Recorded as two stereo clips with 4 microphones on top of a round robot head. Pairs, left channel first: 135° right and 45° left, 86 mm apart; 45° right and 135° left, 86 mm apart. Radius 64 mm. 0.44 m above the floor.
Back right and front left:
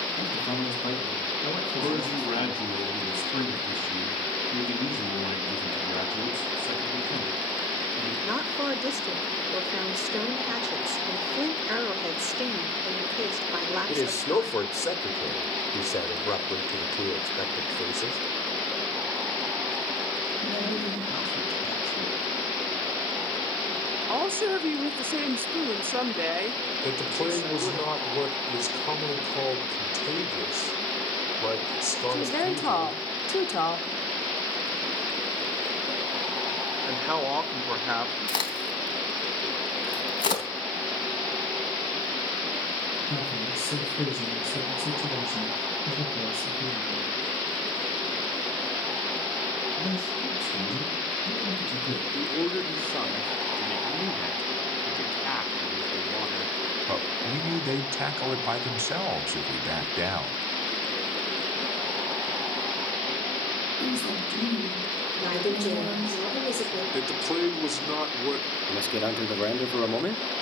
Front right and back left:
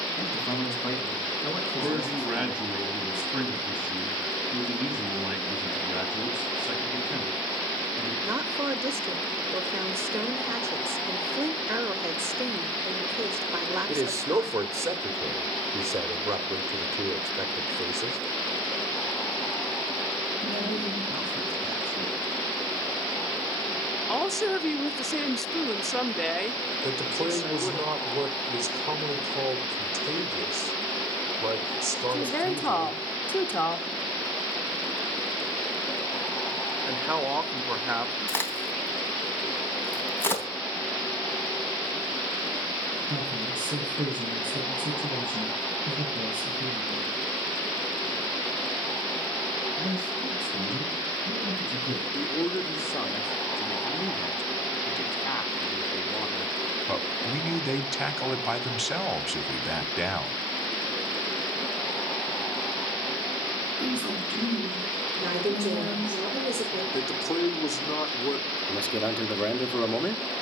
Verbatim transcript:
Or as you graduate in the spring of this year, with the usual light given to graduates, second lieutenant. Not far distant were found stone hatchets and flint arrowheads stained and encased by lapses. It is Snowford's secretary, he said abruptly to the two expectant faces. I'll serve you with the same spoon someday. That the plague was not what is commonly called contagious, like scarlet fever. She was very tall, too tall. And how often, perhaps? Nothing except freezing in a certain situation is a place of healing. Yes, absolutely. I think it's a good. He ordered his sons to make a new net and to tap it with the water. But we knew they'd tackle it by themselves if we backed down. Neither Jane nor Elizabeth. That the plague was not what... I must get onto the veranda for a moment.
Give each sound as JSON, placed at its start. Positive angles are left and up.
{"t": 0.2, "sound": "a man speaking", "azimuth_deg": -100, "distance_m": 3.5}
{"t": 1.8, "sound": "a man speaking", "azimuth_deg": -150, "distance_m": 3.0}
{"t": 8.2, "sound": "a woman speaking", "azimuth_deg": 115, "distance_m": 0.8}
{"t": 13.9, "sound": "a man speaking", "azimuth_deg": 180, "distance_m": 1.3}
{"t": 20.4, "sound": "a woman speaking", "azimuth_deg": 180, "distance_m": 9.5}
{"t": 24.1, "sound": "a woman speaking", "azimuth_deg": 35, "distance_m": 0.7}
{"t": 26.8, "sound": "a man speaking", "azimuth_deg": 180, "distance_m": 2.0}
{"t": 32.1, "sound": "a woman speaking", "azimuth_deg": -100, "distance_m": 1.2}
{"t": 36.9, "sound": "a man speaking", "azimuth_deg": 100, "distance_m": 0.8}
{"t": 38.3, "sound": "a crack", "azimuth_deg": -110, "distance_m": 3.5}
{"t": 43.1, "sound": "a man speaking", "azimuth_deg": 165, "distance_m": 7.5}
{"t": 49.8, "sound": "a man speaking", "azimuth_deg": 175, "distance_m": 7.0}
{"t": 52.1, "sound": "a man speaking", "azimuth_deg": -70, "distance_m": 1.0}
{"t": 56.9, "sound": "a man speaking", "azimuth_deg": 45, "distance_m": 1.0}
{"t": 63.8, "sound": "a woman speaking", "azimuth_deg": -150, "distance_m": 6.5}
{"t": 65.2, "sound": "a woman speaking", "azimuth_deg": -170, "distance_m": 8.5}
{"t": 66.9, "sound": "a man speaking", "azimuth_deg": -40, "distance_m": 1.2}
{"t": 68.7, "sound": "a man speaking", "azimuth_deg": -95, "distance_m": 1.0}